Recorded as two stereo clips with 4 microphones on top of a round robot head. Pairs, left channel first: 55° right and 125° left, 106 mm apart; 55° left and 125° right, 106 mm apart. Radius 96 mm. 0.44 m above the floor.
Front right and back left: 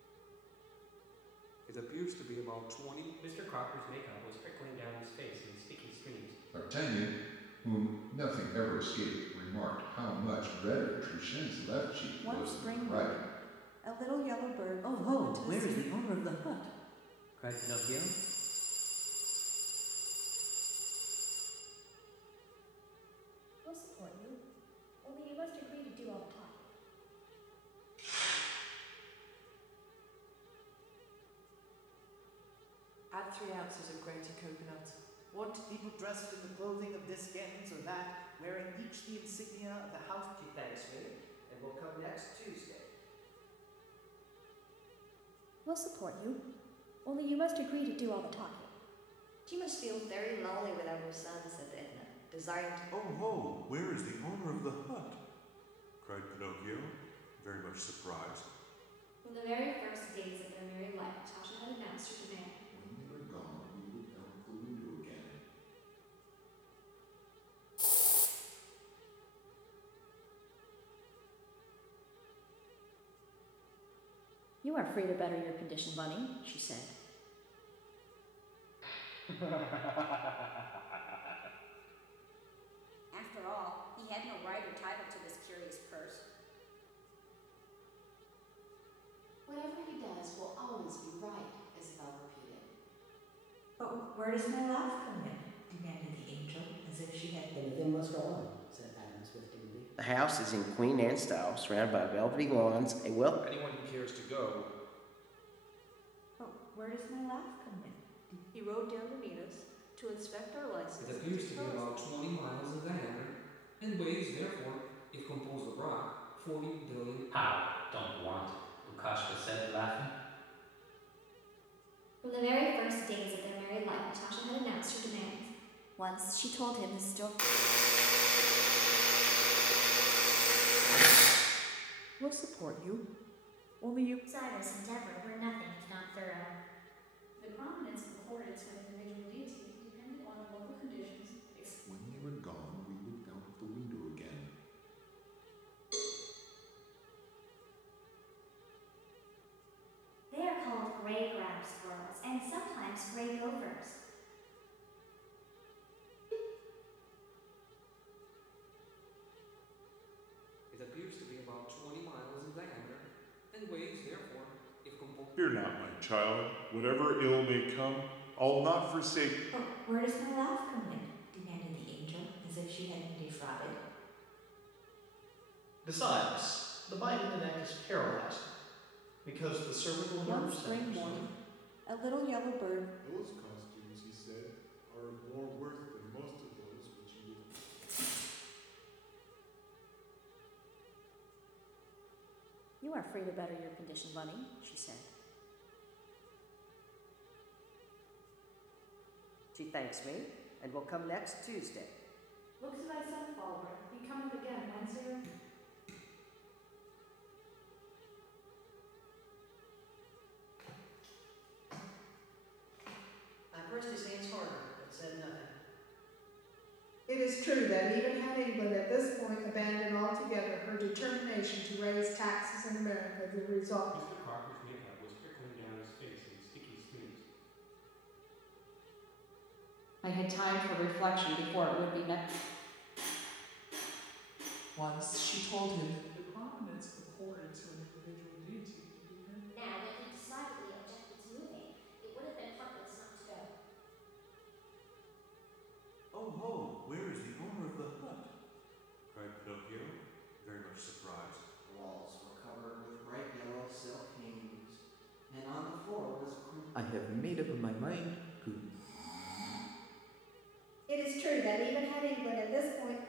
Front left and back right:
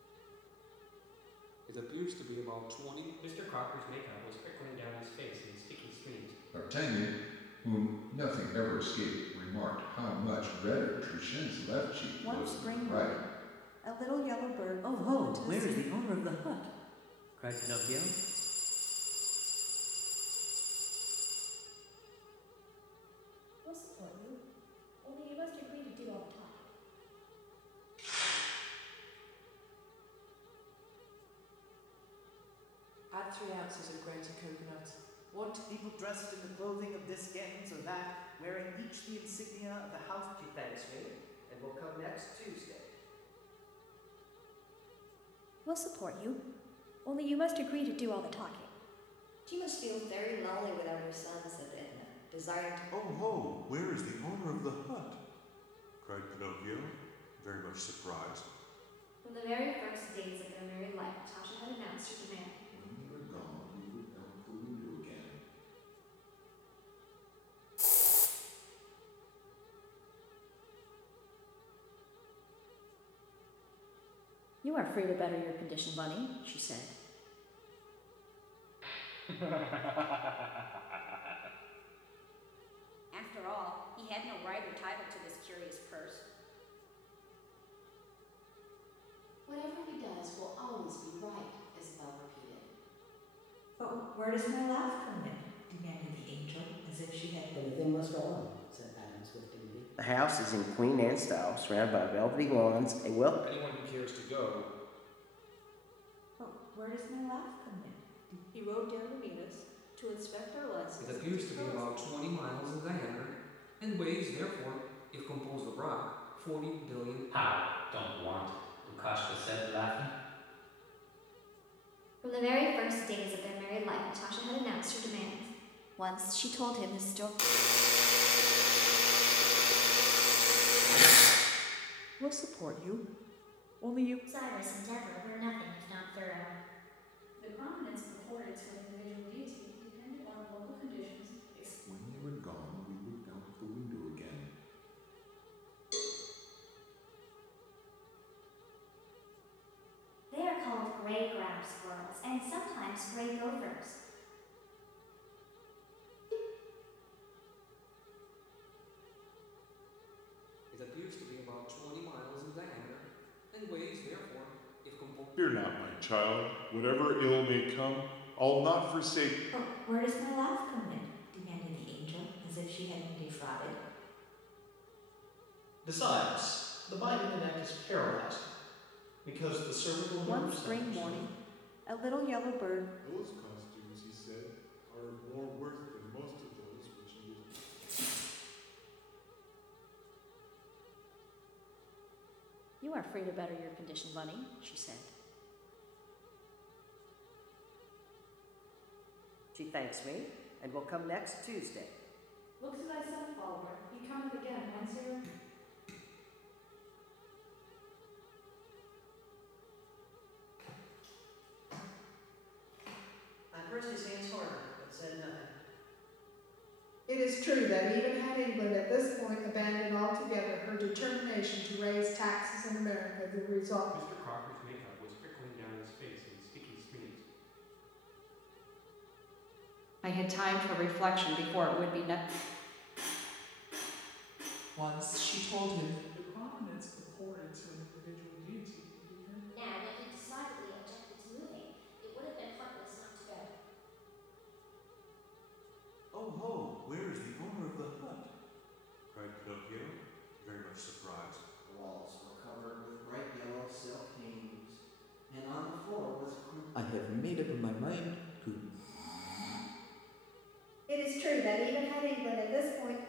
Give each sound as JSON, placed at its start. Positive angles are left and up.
{"t": 1.7, "sound": "a man speaking", "azimuth_deg": -110, "distance_m": 0.9}
{"t": 3.2, "sound": "a man speaking", "azimuth_deg": 55, "distance_m": 2.0}
{"t": 6.5, "sound": "a man speaking", "azimuth_deg": 70, "distance_m": 3.0}
{"t": 12.2, "sound": "a woman speaking", "azimuth_deg": 85, "distance_m": 1.1}
{"t": 14.8, "sound": "a man speaking", "azimuth_deg": -80, "distance_m": 1.0}
{"t": 17.5, "sound": "a bell", "azimuth_deg": 10, "distance_m": 2.5}
{"t": 23.6, "sound": "a woman speaking", "azimuth_deg": -160, "distance_m": 2.5}
{"t": 28.0, "sound": "tearing paper", "azimuth_deg": 140, "distance_m": 3.5}
{"t": 33.1, "sound": "a woman speaking", "azimuth_deg": -165, "distance_m": 1.4}
{"t": 35.7, "sound": "a man speaking", "azimuth_deg": 95, "distance_m": 1.3}
{"t": 40.4, "sound": "a man speaking", "azimuth_deg": 130, "distance_m": 2.5}
{"t": 45.7, "sound": "a woman speaking", "azimuth_deg": 150, "distance_m": 0.8}
{"t": 49.5, "sound": "a woman speaking", "azimuth_deg": 45, "distance_m": 1.6}
{"t": 52.9, "sound": "a man speaking", "azimuth_deg": 5, "distance_m": 1.2}
{"t": 59.2, "sound": "a woman speaking", "azimuth_deg": 130, "distance_m": 2.5}
{"t": 62.7, "sound": "a man speaking", "azimuth_deg": 30, "distance_m": 2.5}
{"t": 67.8, "sound": "a hiss", "azimuth_deg": -5, "distance_m": 0.5}
{"t": 74.6, "sound": "a woman speaking", "azimuth_deg": 5, "distance_m": 0.7}
{"t": 78.8, "sound": "laughter", "azimuth_deg": -65, "distance_m": 0.8}
{"t": 83.1, "sound": "a woman speaking", "azimuth_deg": 165, "distance_m": 1.3}
{"t": 89.5, "sound": "a woman speaking", "azimuth_deg": 55, "distance_m": 3.5}
{"t": 93.8, "sound": "a woman speaking", "azimuth_deg": 55, "distance_m": 3.5}
{"t": 97.5, "sound": "a man speaking", "azimuth_deg": 85, "distance_m": 1.7}
{"t": 100.0, "sound": "a man speaking", "azimuth_deg": 30, "distance_m": 0.8}
{"t": 103.4, "sound": "a man speaking", "azimuth_deg": 30, "distance_m": 1.7}
{"t": 106.4, "sound": "a woman speaking", "azimuth_deg": -125, "distance_m": 0.9}
{"t": 108.5, "sound": "a woman speaking", "azimuth_deg": 40, "distance_m": 1.3}
{"t": 111.0, "sound": "a man speaking", "azimuth_deg": -40, "distance_m": 2.5}
{"t": 117.3, "sound": "a man speaking", "azimuth_deg": -170, "distance_m": 2.5}
{"t": 122.2, "sound": "a woman speaking", "azimuth_deg": 155, "distance_m": 2.0}
{"t": 126.0, "sound": "a woman speaking", "azimuth_deg": -20, "distance_m": 0.9}
{"t": 127.4, "sound": "a buzzer", "azimuth_deg": 20, "distance_m": 0.9}
{"t": 132.2, "sound": "a woman speaking", "azimuth_deg": 170, "distance_m": 0.7}
{"t": 134.3, "sound": "a woman speaking", "azimuth_deg": -175, "distance_m": 1.8}
{"t": 137.4, "sound": "a woman speaking", "azimuth_deg": 45, "distance_m": 4.0}
{"t": 141.8, "sound": "a man speaking", "azimuth_deg": -155, "distance_m": 1.3}
{"t": 145.9, "sound": "a cowbell", "azimuth_deg": 45, "distance_m": 1.6}
{"t": 150.3, "sound": "a woman speaking", "azimuth_deg": 105, "distance_m": 3.0}
{"t": 156.3, "sound": "a cowbell", "azimuth_deg": 15, "distance_m": 2.0}
{"t": 160.7, "sound": "a man speaking", "azimuth_deg": 15, "distance_m": 1.8}
{"t": 165.4, "sound": "a man speaking", "azimuth_deg": 75, "distance_m": 1.0}
{"t": 169.5, "sound": "a woman speaking", "azimuth_deg": 90, "distance_m": 1.9}
{"t": 175.8, "sound": "a man speaking", "azimuth_deg": 45, "distance_m": 2.5}
{"t": 180.3, "sound": "a woman speaking", "azimuth_deg": 130, "distance_m": 0.9}
{"t": 183.0, "sound": "a man speaking", "azimuth_deg": 90, "distance_m": 1.8}
{"t": 187.5, "sound": "tearing paper", "azimuth_deg": -165, "distance_m": 1.5}
{"t": 192.8, "sound": "a woman speaking", "azimuth_deg": -60, "distance_m": 0.8}
{"t": 199.6, "sound": "a man speaking", "azimuth_deg": -85, "distance_m": 0.8}
{"t": 202.6, "sound": "a woman speaking", "azimuth_deg": 50, "distance_m": 1.5}
{"t": 205.2, "sound": "dripping", "azimuth_deg": 145, "distance_m": 2.5}
{"t": 210.6, "sound": "footsteps", "azimuth_deg": 40, "distance_m": 3.5}
{"t": 213.5, "sound": "a man speaking", "azimuth_deg": 170, "distance_m": 3.0}
{"t": 217.1, "sound": "a woman speaking", "azimuth_deg": 5, "distance_m": 2.0}
{"t": 223.9, "sound": "a man speaking", "azimuth_deg": -50, "distance_m": 2.0}
{"t": 230.0, "sound": "a woman speaking", "azimuth_deg": -40, "distance_m": 1.4}
{"t": 232.3, "sound": "a rattle", "azimuth_deg": 160, "distance_m": 2.5}
{"t": 234.8, "sound": "a woman speaking", "azimuth_deg": -100, "distance_m": 1.5}
{"t": 236.1, "sound": "a woman speaking", "azimuth_deg": 75, "distance_m": 3.0}
{"t": 239.5, "sound": "a woman speaking", "azimuth_deg": 15, "distance_m": 1.5}
{"t": 246.1, "sound": "a man speaking", "azimuth_deg": 5, "distance_m": 1.5}
{"t": 251.7, "sound": "a man speaking", "azimuth_deg": 70, "distance_m": 3.5}
{"t": 256.8, "sound": "a man speaking", "azimuth_deg": 50, "distance_m": 1.1}
{"t": 258.7, "sound": "snoring", "azimuth_deg": 70, "distance_m": 3.5}
{"t": 260.9, "sound": "a woman speaking", "azimuth_deg": 165, "distance_m": 2.5}